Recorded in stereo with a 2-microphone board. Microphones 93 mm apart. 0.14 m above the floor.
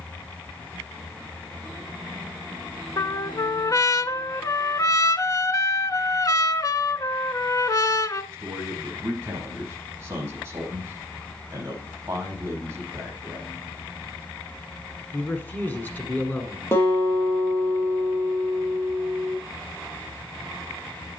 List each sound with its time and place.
3.0 s a trumpet: 40° left (ahead or behind), 0.6 m
8.3 s a man speaking: 30° right (ahead or behind), 5 m
15.1 s a man speaking: 20° left (ahead or behind), 1.5 m
16.7 s a guitar: 25° left (ahead or behind), 3.5 m